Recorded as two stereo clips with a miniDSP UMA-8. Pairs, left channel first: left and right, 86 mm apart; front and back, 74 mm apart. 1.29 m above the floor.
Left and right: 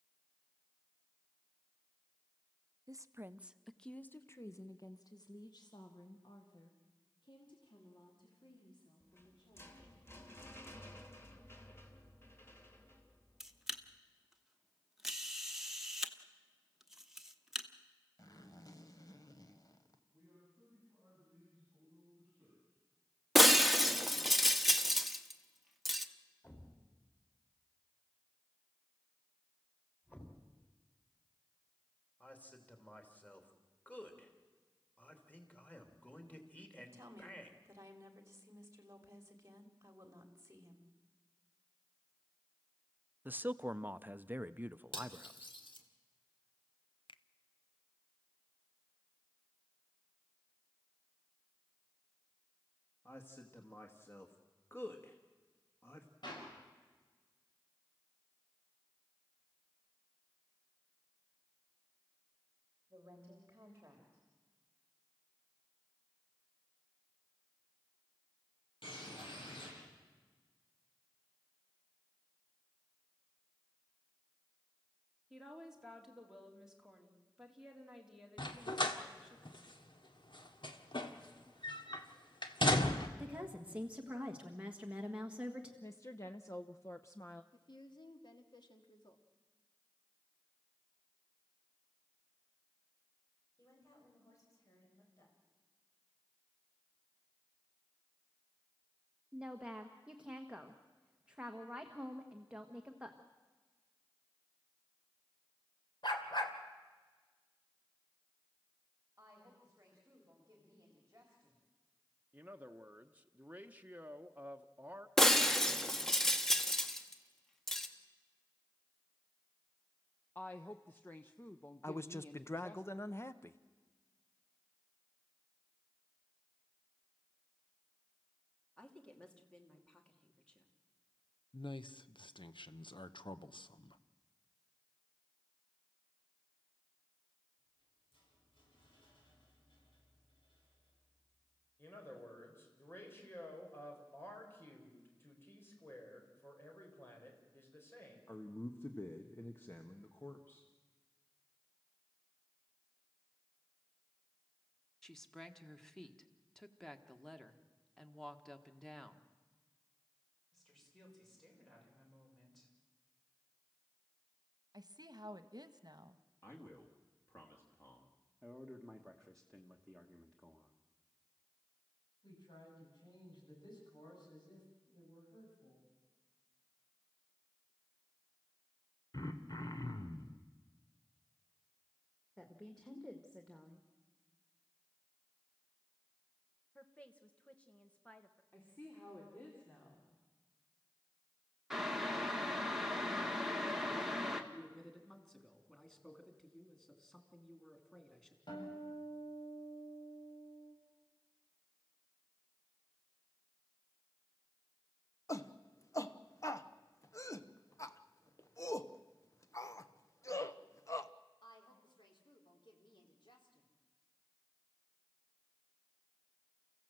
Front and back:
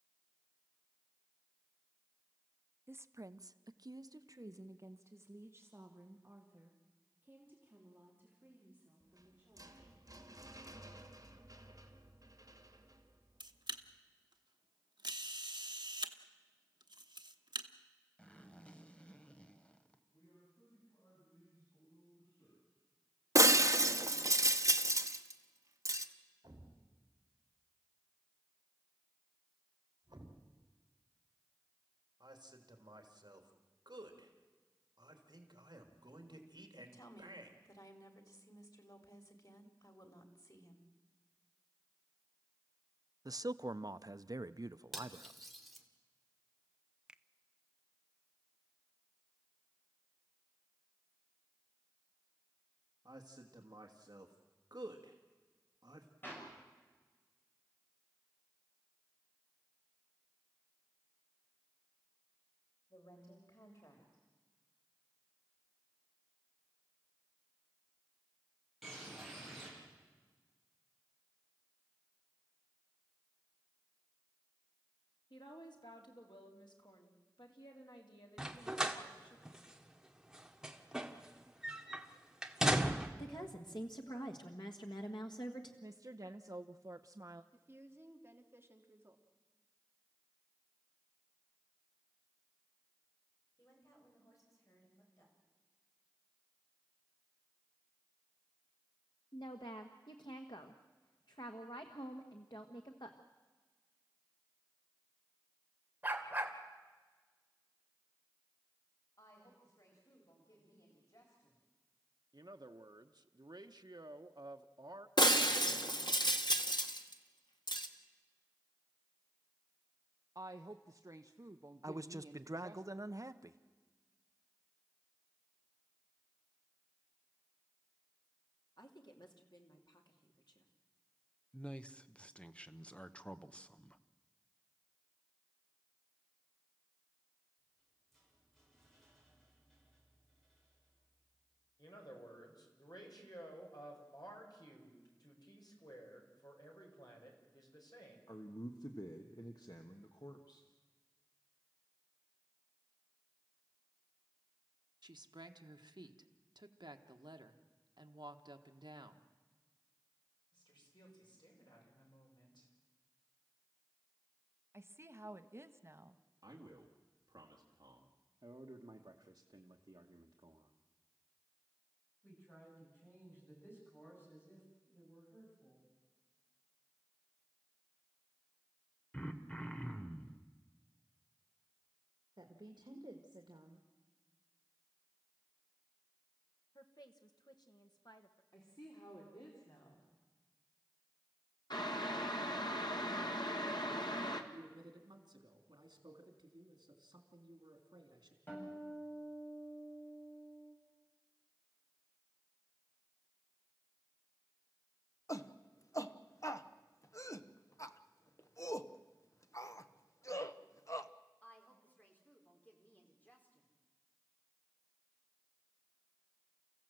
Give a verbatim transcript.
This prince, accused of treason against his liege sovereign, Arthur, came to Camelot to free himself from the charge. We are thirty-five leagues below the surface. I said to myself, good. I think I am going to eat and tell me bang. That I am never to see Mister Lopez again. I will not see him. The silkworm moth has very beautiful eyebrows. I said to myself, good. I've... The rented contract. He'd always bowed to the will of Miss Corny, but he had an idea that he The cousin seemed surprised when Master met a mouse over to Mister Dennis Oglethorpe smiled. Diffusing beneficent result. He went out when the horse was heard and looked up. No, Bab, you can't go. Travel right home and don't make a fuss. I hope this raised food won't give me indigestion. In other words, the ratio of R... I hope the strange food won't give I was me just bedraggled and unhappy. I think it must have been my pocket handkerchief. Nice distinctions are troublesome. In other words, the ratio of r cubed to t squared for every planet is the same. I removed the bed and examined the corpse. She sprang to her feet, took back the letter, and walked up and down. Mister Skeelty stared at him a moment. I see how it is now. I will, promised Tom. I ordered my breakfast and let the argument go on. We tried to change the discourse as if it were hurtful. That would be intended, said Dolly. Her face was twitching in spite of her. I see how it is now. You admitted it months ago when I spoke of it to you as of something you were afraid I should do.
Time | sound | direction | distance
2.9 | a woman speaking | 125° right | 0.8 m
9.0 | a rattle | 150° left | 2 m
13.4 | a camera shutter | 175° right | 1.1 m
18.2 | a zipper | 70° left | 1.5 m
20.1 | a man speaking | 5° left | 9 m
23.4 | breaking glass | 175° right | 1.0 m
26.4 | a thud | 160° left | 3.5 m
32.2 | a man speaking | 165° left | 3 m
36.8 | a woman speaking | 30° right | 3 m
43.2 | a man speaking | 155° right | 0.6 m
44.9 | cutlery clinking | 90° left | 2.0 m
47.1 | a finger snap | 100° left | 0.5 m
53.0 | a man speaking | 155° left | 1.6 m
56.2 | a clap | 60° left | 6.5 m
62.9 | a woman speaking | 30° right | 3 m
68.8 | a bird | 90° left | 8.5 m
75.3 | a woman speaking | 5° right | 3 m
78.4 | a dog barking | 100° left | 1.5 m
83.2 | a woman speaking | 10° right | 1.6 m
85.8 | a woman speaking | 145° left | 0.7 m
87.5 | a woman speaking | 120° left | 2 m
93.6 | a woman speaking | 40° left | 7.5 m
99.3 | a woman speaking | 10° right | 1.3 m
106.0 | a dog barking | 115° left | 2.5 m
109.2 | a woman speaking | 25° right | 4 m
112.3 | a man speaking | 160° right | 0.8 m
115.2 | breaking glass | 5° left | 1.3 m
120.3 | a woman speaking | 155° left | 0.7 m
121.8 | a man speaking | 145° left | 0.8 m
128.8 | a woman speaking | 15° left | 2.5 m
131.5 | a man speaking | 75° left | 0.9 m
137.6 | a rattle | 85° left | 6.5 m
141.8 | a man speaking | 30° left | 4.5 m
148.3 | a man speaking | 25° left | 1.2 m
155.0 | a woman speaking | 175° left | 1.4 m
160.5 | a woman speaking | 5° left | 6 m
164.7 | a woman speaking | 125° right | 1.1 m
166.4 | a man speaking | 150° left | 2 m
168.4 | a man speaking | 175° left | 1.2 m
172.2 | a man speaking | 60° left | 8.5 m
179.1 | throat clearing | 70° left | 1.4 m
182.4 | a woman speaking | 175° left | 1.8 m
186.8 | a woman speaking | 15° left | 1.7 m
188.5 | a woman speaking | 20° left | 3 m
191.7 | boiling | straight ahead | 1.9 m
194.5 | a man speaking | 175° left | 3.5 m
198.5 | a guitar | 65° left | 8 m
205.3 | a shout | 40° left | 1.0 m
211.4 | a woman speaking | 70° left | 4 m